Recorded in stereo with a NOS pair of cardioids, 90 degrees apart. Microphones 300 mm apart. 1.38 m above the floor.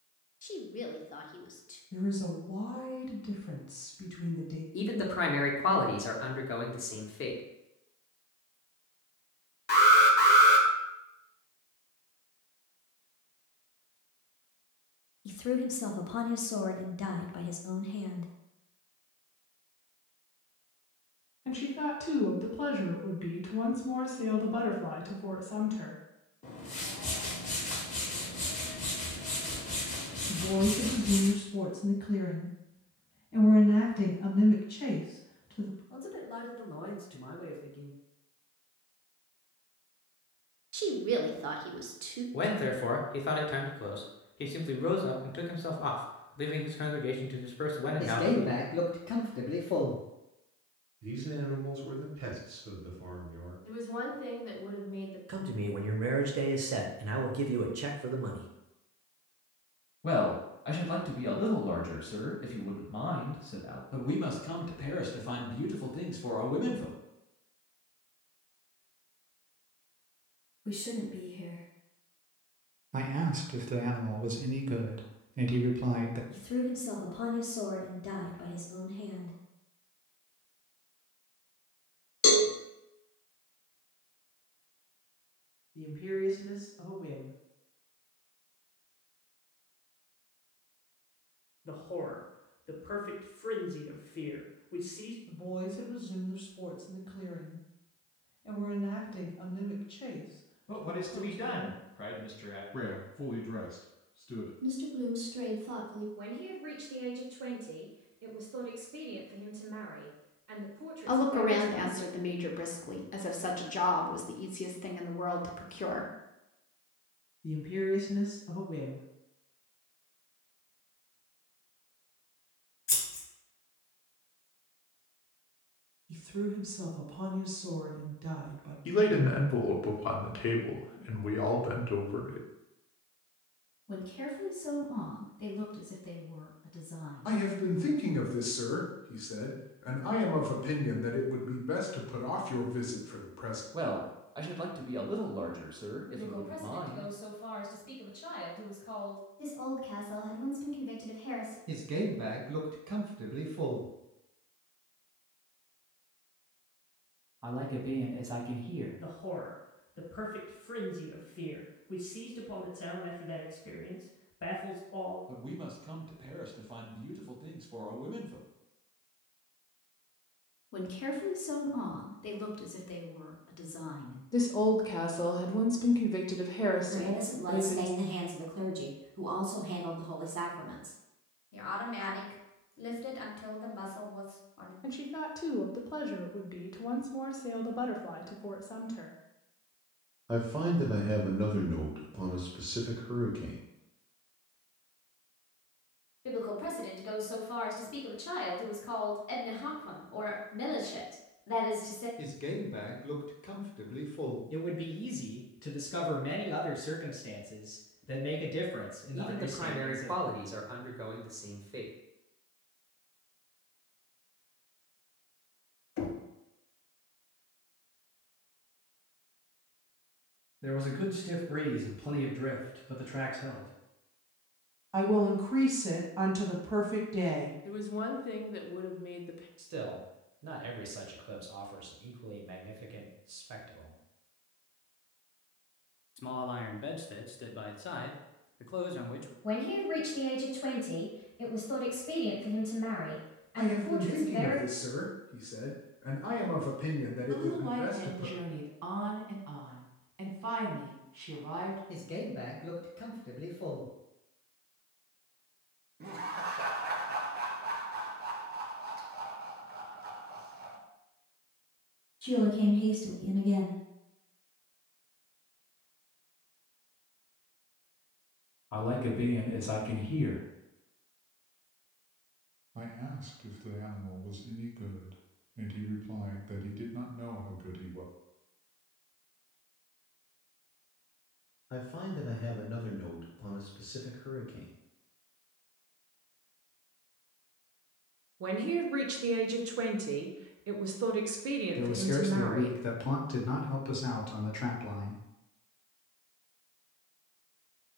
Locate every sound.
0.4 s a woman speaking: 25° left, 0.5 m
1.9 s a woman speaking: 35° left, 1.0 m
4.7 s a man speaking: 45° left, 0.7 m
9.7 s an alarm: 35° left, 0.9 m
15.2 s a woman speaking: 70° left, 0.6 m
21.4 s a woman speaking: 25° left, 0.9 m
26.4 s a whoosh: 25° left, 0.7 m
30.3 s a woman speaking: 30° left, 1.1 m
35.9 s a man speaking: 20° left, 0.9 m
40.7 s a woman speaking: 65° right, 0.6 m
42.3 s a man speaking: 35° left, 0.7 m
48.0 s a man speaking: 45° left, 0.5 m
51.0 s a man speaking: 65° right, 0.8 m
53.6 s a woman speaking: 60° left, 0.9 m
55.3 s a man speaking: 55° right, 0.6 m
60.0 s a man speaking: 40° left, 1.0 m
63.9 s a man speaking: 55° left, 0.9 m
70.7 s a woman speaking: 40° left, 1.1 m
72.9 s a man speaking: 25° right, 0.5 m
76.3 s a woman speaking: 50° left, 0.7 m
82.2 s a cowbell: 70° left, 0.6 m
85.8 s a woman speaking: 55° left, 0.9 m
91.7 s a man speaking: 35° left, 0.8 m
95.3 s a woman speaking: 20° left, 0.7 m
100.7 s a man speaking: 40° left, 1.1 m
102.7 s a man speaking: 35° left, 1.1 m
104.6 s a woman speaking: 55° right, 0.8 m
106.2 s a man speaking: 55° right, 0.6 m
111.1 s a woman speaking: 25° left, 0.6 m
117.4 s a woman speaking: 35° left, 1.1 m
122.9 s scissors: 60° left, 0.9 m
126.1 s a woman speaking: 65° right, 0.9 m
128.8 s a man speaking: 45° left, 0.7 m
133.9 s a woman speaking: 30° left, 1.0 m
137.2 s a man speaking: 65° left, 0.8 m
143.7 s a man speaking: 15° right, 0.5 m
146.1 s a woman speaking: 40° left, 1.0 m
149.4 s a woman speaking: 45° left, 1.0 m
151.7 s a man speaking: 70° right, 1.0 m
157.4 s a man speaking: 10° right, 0.7 m
159.0 s a man speaking: 45° left, 1.0 m
165.3 s a man speaking: 15° right, 0.7 m
170.7 s a woman speaking: 55° left, 0.7 m
174.3 s a woman speaking: 15° left, 0.6 m
176.9 s a woman speaking: 60° right, 0.9 m
181.5 s a woman speaking: 60° left, 0.9 m
184.8 s a woman speaking: 15° left, 0.5 m
190.3 s a man speaking: 10° right, 0.5 m
196.2 s a woman speaking: 60° left, 0.7 m
202.2 s a man speaking: 25° left, 0.6 m
204.5 s a man speaking: 45° left, 1.0 m
209.1 s a man speaking: 10° right, 0.5 m
216.0 s knocking: 70° left, 0.5 m
220.6 s a man speaking: straight ahead, 0.7 m
224.9 s a woman speaking: 10° right, 0.7 m
227.7 s a woman speaking: 35° left, 0.5 m
229.6 s a man speaking: 60° right, 0.7 m
236.2 s a man speaking: 40° left, 0.5 m
239.4 s a man speaking: 35° left, 1.0 m
243.6 s a man speaking: 50° left, 0.8 m
247.3 s a woman speaking: 70° right, 1.0 m
251.9 s a man speaking: 45° left, 1.0 m
256.0 s laughter: 35° right, 0.5 m
262.2 s a woman speaking: 30° left, 1.0 m
268.7 s a man speaking: 60° left, 0.8 m
272.8 s a man speaking: 25° right, 0.6 m
281.7 s a man speaking: 40° left, 0.8 m
288.4 s a man speaking: 55° right, 0.6 m
291.8 s a man speaking: 60° left, 0.8 m